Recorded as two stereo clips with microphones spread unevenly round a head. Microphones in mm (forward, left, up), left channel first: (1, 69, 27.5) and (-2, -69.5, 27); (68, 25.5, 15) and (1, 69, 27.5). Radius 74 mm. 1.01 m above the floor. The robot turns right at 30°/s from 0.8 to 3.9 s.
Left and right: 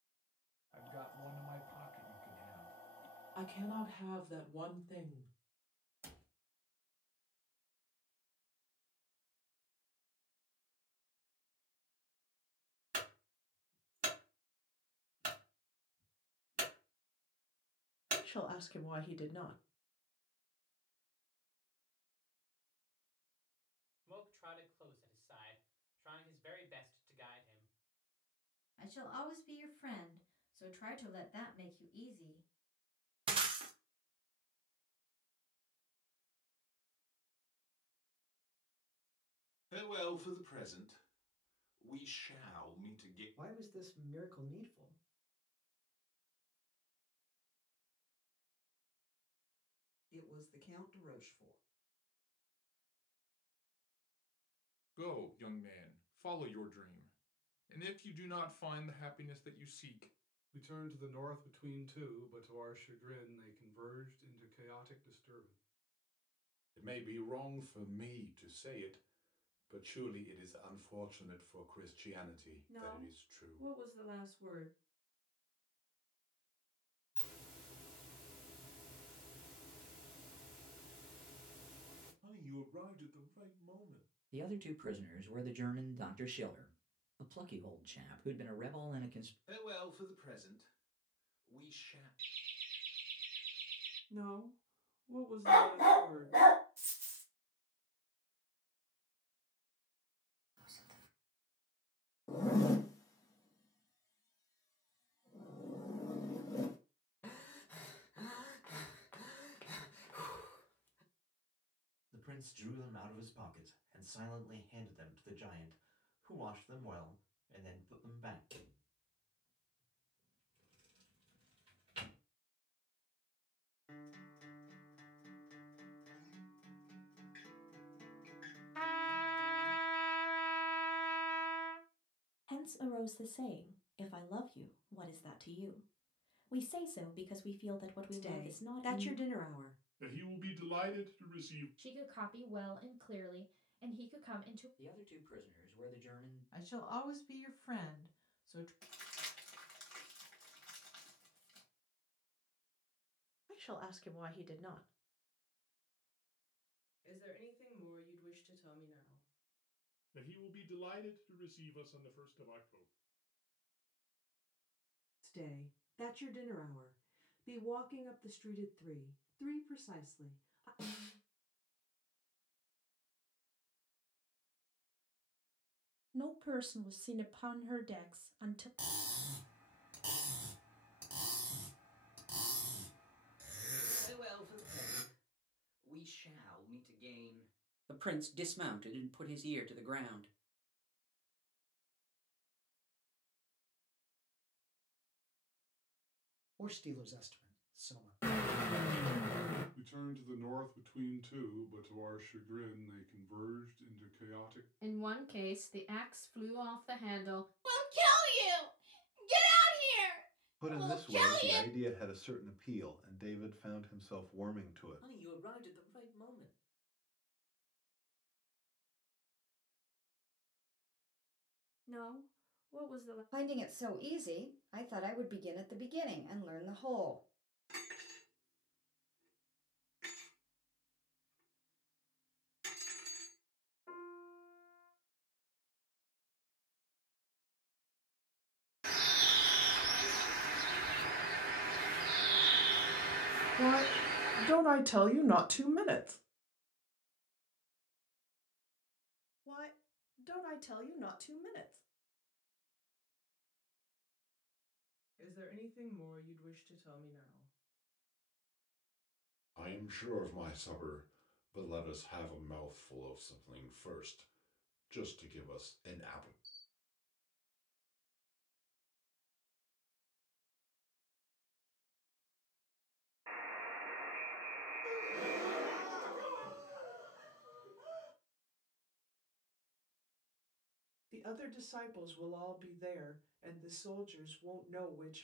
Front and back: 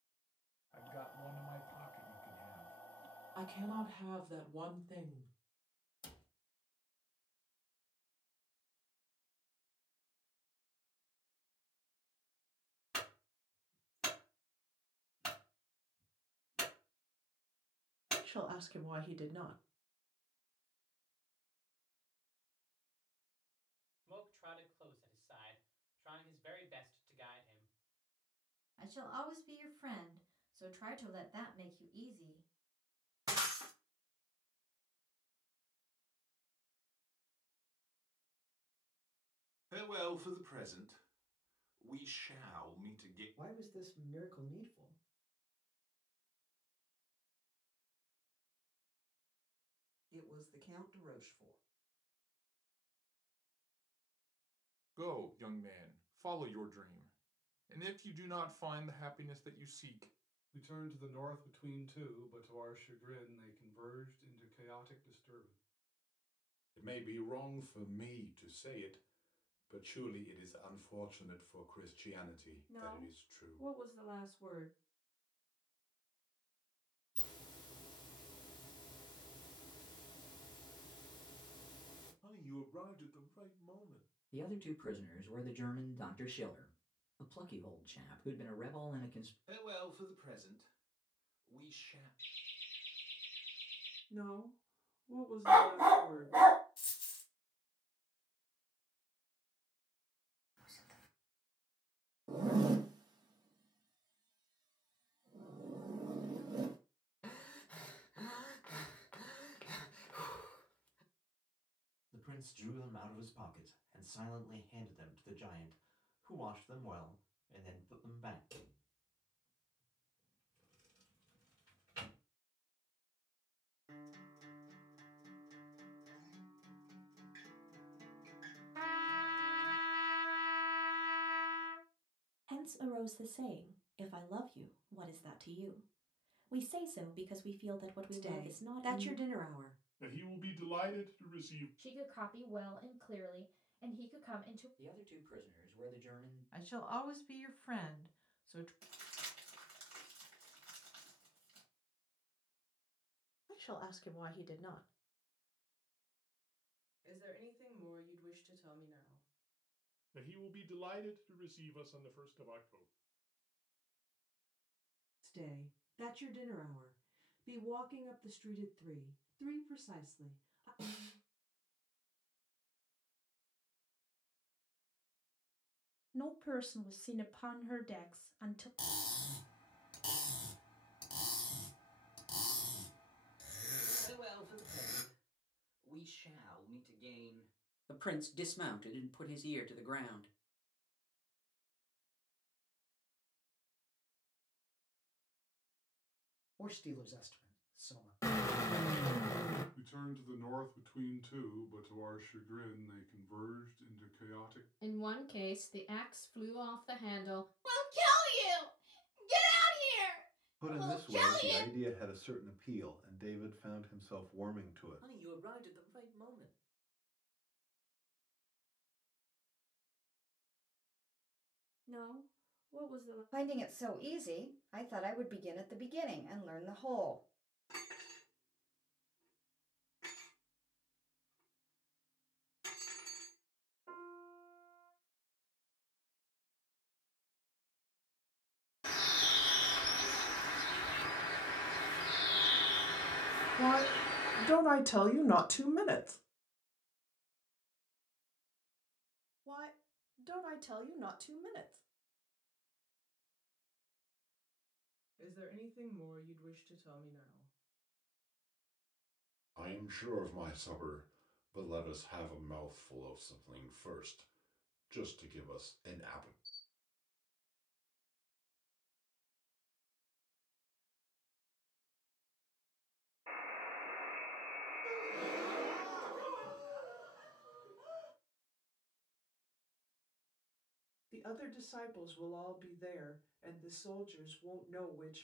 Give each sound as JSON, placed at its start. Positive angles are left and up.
{"t": 0.7, "sound": "a man speaking", "azimuth_deg": -50, "distance_m": 0.7}
{"t": 3.4, "sound": "a woman speaking", "azimuth_deg": 125, "distance_m": 1.2}
{"t": 6.0, "sound": "a cupboard door", "azimuth_deg": -15, "distance_m": 0.6}
{"t": 12.9, "sound": "a clunk", "azimuth_deg": -115, "distance_m": 1.6}
{"t": 18.1, "sound": "a woman speaking", "azimuth_deg": 140, "distance_m": 0.6}
{"t": 24.1, "sound": "a man speaking", "azimuth_deg": -165, "distance_m": 1.6}
{"t": 28.8, "sound": "a woman speaking", "azimuth_deg": 110, "distance_m": 1.3}
{"t": 33.3, "sound": "breaking glass", "azimuth_deg": -145, "distance_m": 0.6}
{"t": 39.7, "sound": "a man speaking", "azimuth_deg": 95, "distance_m": 1.1}
{"t": 43.4, "sound": "a man speaking", "azimuth_deg": -165, "distance_m": 1.8}
{"t": 50.1, "sound": "a woman speaking", "azimuth_deg": 110, "distance_m": 1.1}
{"t": 55.0, "sound": "a man speaking", "azimuth_deg": 95, "distance_m": 0.5}
{"t": 60.5, "sound": "a man speaking", "azimuth_deg": -95, "distance_m": 1.8}
{"t": 66.8, "sound": "a man speaking", "azimuth_deg": -30, "distance_m": 0.9}
{"t": 72.7, "sound": "a woman speaking", "azimuth_deg": -100, "distance_m": 1.3}
{"t": 77.2, "sound": "a hiss", "azimuth_deg": -5, "distance_m": 1.0}
{"t": 82.2, "sound": "a man speaking", "azimuth_deg": -90, "distance_m": 0.9}
{"t": 84.3, "sound": "a man speaking", "azimuth_deg": -95, "distance_m": 0.5}
{"t": 89.5, "sound": "a man speaking", "azimuth_deg": 140, "distance_m": 1.3}
{"t": 92.2, "sound": "laughter", "azimuth_deg": -95, "distance_m": 0.8}
{"t": 94.1, "sound": "a woman speaking", "azimuth_deg": -130, "distance_m": 1.1}
{"t": 95.5, "sound": "a dog barking", "azimuth_deg": 100, "distance_m": 1.1}
{"t": 96.8, "sound": "a dropped coin", "azimuth_deg": -20, "distance_m": 0.8}
{"t": 100.6, "sound": "whispering", "azimuth_deg": -100, "distance_m": 0.6}
{"t": 102.3, "sound": "a zipper", "azimuth_deg": 145, "distance_m": 0.6}
{"t": 107.2, "sound": "breathing", "azimuth_deg": 20, "distance_m": 0.6}
{"t": 112.1, "sound": "a man speaking", "azimuth_deg": -120, "distance_m": 1.4}
{"t": 118.5, "sound": "a drawer", "azimuth_deg": -145, "distance_m": 1.4}
{"t": 123.9, "sound": "a guitar", "azimuth_deg": 170, "distance_m": 0.7}
{"t": 128.8, "sound": "a trumpet", "azimuth_deg": 170, "distance_m": 0.6}
{"t": 132.5, "sound": "a woman speaking", "azimuth_deg": 145, "distance_m": 0.6}
{"t": 138.1, "sound": "a woman speaking", "azimuth_deg": 135, "distance_m": 0.7}
{"t": 140.0, "sound": "a man speaking", "azimuth_deg": -95, "distance_m": 1.3}
{"t": 141.8, "sound": "a woman speaking", "azimuth_deg": -145, "distance_m": 0.5}
{"t": 144.8, "sound": "a man speaking", "azimuth_deg": 130, "distance_m": 1.1}
{"t": 146.5, "sound": "a woman speaking", "azimuth_deg": 30, "distance_m": 0.8}
{"t": 148.8, "sound": "crumpling", "azimuth_deg": 175, "distance_m": 1.3}
{"t": 153.5, "sound": "a woman speaking", "azimuth_deg": -5, "distance_m": 0.6}
{"t": 157.0, "sound": "a woman speaking", "azimuth_deg": 115, "distance_m": 1.3}
{"t": 160.1, "sound": "a man speaking", "azimuth_deg": 85, "distance_m": 0.6}
{"t": 165.2, "sound": "a woman speaking", "azimuth_deg": 170, "distance_m": 1.4}
{"t": 170.8, "sound": "a snare drum", "azimuth_deg": 175, "distance_m": 1.3}
{"t": 176.1, "sound": "a woman speaking", "azimuth_deg": -90, "distance_m": 0.6}
{"t": 178.8, "sound": "cutlery clinking", "azimuth_deg": -15, "distance_m": 0.9}
{"t": 184.0, "sound": "a man speaking", "azimuth_deg": -150, "distance_m": 1.5}
{"t": 187.9, "sound": "a man speaking", "azimuth_deg": -40, "distance_m": 0.5}
{"t": 196.6, "sound": "a man speaking", "azimuth_deg": -80, "distance_m": 0.7}
{"t": 198.2, "sound": "a drill", "azimuth_deg": 15, "distance_m": 0.6}
{"t": 199.8, "sound": "a man speaking", "azimuth_deg": -50, "distance_m": 1.1}
{"t": 204.8, "sound": "a woman speaking", "azimuth_deg": -15, "distance_m": 1.1}
{"t": 207.7, "sound": "a shout", "azimuth_deg": -145, "distance_m": 0.9}
{"t": 210.6, "sound": "a man speaking", "azimuth_deg": -165, "distance_m": 0.6}
{"t": 215.0, "sound": "a man speaking", "azimuth_deg": 125, "distance_m": 1.0}
{"t": 221.9, "sound": "a woman speaking", "azimuth_deg": 180, "distance_m": 0.7}
{"t": 223.3, "sound": "a woman speaking", "azimuth_deg": -140, "distance_m": 0.8}
{"t": 227.7, "sound": "cutlery clinking", "azimuth_deg": -100, "distance_m": 1.1}
{"t": 233.9, "sound": "a piano", "azimuth_deg": -160, "distance_m": 1.7}
{"t": 238.8, "sound": "a bird", "azimuth_deg": -70, "distance_m": 0.8}
{"t": 243.6, "sound": "a woman speaking", "azimuth_deg": -20, "distance_m": 0.6}
{"t": 249.5, "sound": "a woman speaking", "azimuth_deg": 120, "distance_m": 0.7}
{"t": 255.2, "sound": "a woman speaking", "azimuth_deg": 180, "distance_m": 1.5}
{"t": 259.6, "sound": "a man speaking", "azimuth_deg": 130, "distance_m": 1.2}
{"t": 266.4, "sound": "a camera shutter", "azimuth_deg": -120, "distance_m": 1.4}
{"t": 273.3, "sound": "a buzzer", "azimuth_deg": -155, "distance_m": 1.5}
{"t": 274.8, "sound": "a gasp", "azimuth_deg": -155, "distance_m": 0.7}
{"t": 281.1, "sound": "a woman speaking", "azimuth_deg": -95, "distance_m": 1.3}